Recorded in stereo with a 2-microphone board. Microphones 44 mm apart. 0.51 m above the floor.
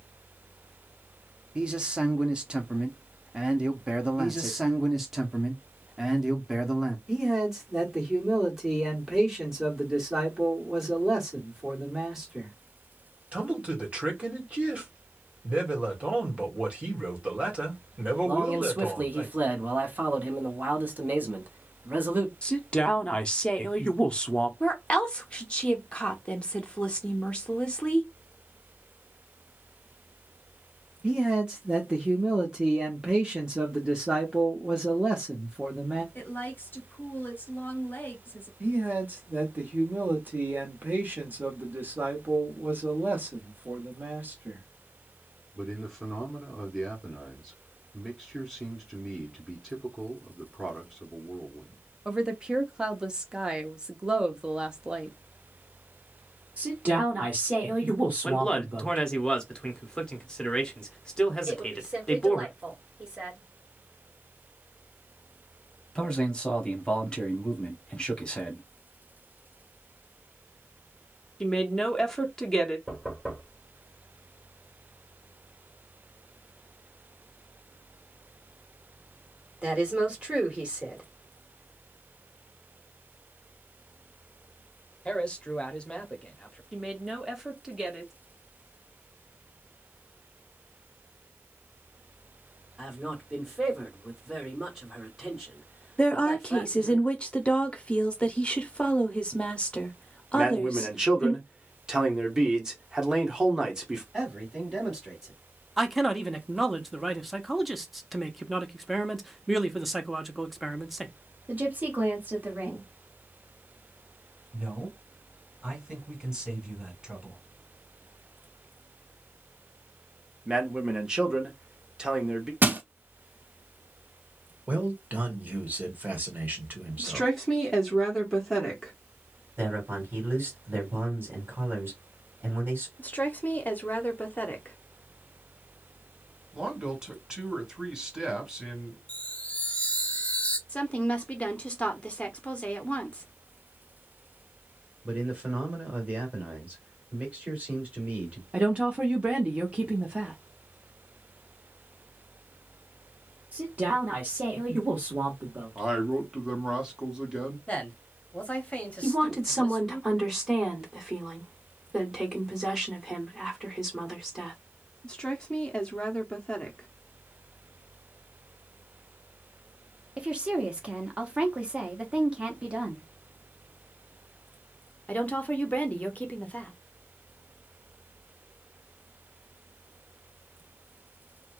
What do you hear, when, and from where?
1.6 s a man speaking: 20° right (ahead or behind), 0.7 m
4.2 s a man speaking: 5° right (ahead or behind), 0.8 m
7.1 s a man speaking: 10° right (ahead or behind), 1.7 m
13.3 s a man speaking: 30° right (ahead or behind), 1.6 m
18.2 s a man speaking: 45° right (ahead or behind), 1.0 m
22.4 s a woman speaking: 20° left (ahead or behind), 0.7 m
24.6 s a woman speaking: 20° left (ahead or behind), 1.0 m
31.0 s a man speaking: 20° right (ahead or behind), 0.9 m
36.1 s a woman speaking: 40° left (ahead or behind), 1.7 m
38.6 s a man speaking: 45° right (ahead or behind), 1.2 m
45.5 s a man speaking: centre (ahead or behind), 1.7 m
52.0 s a woman speaking: 20° right (ahead or behind), 0.7 m
56.6 s a woman speaking: 35° right (ahead or behind), 1.7 m
58.2 s a man speaking: 15° left (ahead or behind), 0.7 m
61.5 s a woman speaking: 30° right (ahead or behind), 1.6 m
66.0 s a man speaking: 20° left (ahead or behind), 1.1 m
71.4 s a woman speaking: 10° left (ahead or behind), 1.0 m
72.9 s knocking: 15° right (ahead or behind), 1.7 m
79.6 s a woman speaking: 25° right (ahead or behind), 1.4 m
85.0 s a man speaking: 20° left (ahead or behind), 0.8 m
86.7 s a woman speaking: 10° right (ahead or behind), 1.2 m
92.8 s a man speaking: 15° right (ahead or behind), 1.7 m
96.0 s a woman speaking: 25° left (ahead or behind), 0.7 m
100.3 s a man speaking: 15° right (ahead or behind), 1.1 m
104.1 s a man speaking: 5° left (ahead or behind), 1.7 m
105.8 s a man speaking: 5° right (ahead or behind), 0.7 m
111.5 s a woman speaking: 40° right (ahead or behind), 1.3 m
114.5 s a man speaking: 10° right (ahead or behind), 1.8 m
120.5 s a man speaking: 20° right (ahead or behind), 0.9 m
122.6 s crushing: 45° right (ahead or behind), 0.6 m
124.7 s a man speaking: 40° right (ahead or behind), 1.3 m
127.0 s a woman speaking: 5° left (ahead or behind), 1.2 m
129.6 s a man speaking: 50° right (ahead or behind), 2 m
133.0 s a woman speaking: 35° left (ahead or behind), 0.8 m
136.5 s a man speaking: 15° right (ahead or behind), 1.9 m
139.1 s a chime: 30° left (ahead or behind), 0.5 m
140.7 s a woman speaking: 25° left (ahead or behind), 0.8 m
145.0 s a man speaking: 30° right (ahead or behind), 1.4 m
148.5 s a woman speaking: 30° right (ahead or behind), 0.8 m
153.5 s a woman speaking: 35° right (ahead or behind), 1.1 m
155.8 s a man speaking: 15° right (ahead or behind), 1.1 m
157.7 s a man speaking: 30° left (ahead or behind), 1.0 m
159.0 s a woman speaking: 10° right (ahead or behind), 1.7 m
165.0 s a woman speaking: 20° left (ahead or behind), 0.6 m
170.2 s a woman speaking: 25° right (ahead or behind), 0.9 m
175.1 s a woman speaking: 30° left (ahead or behind), 0.8 m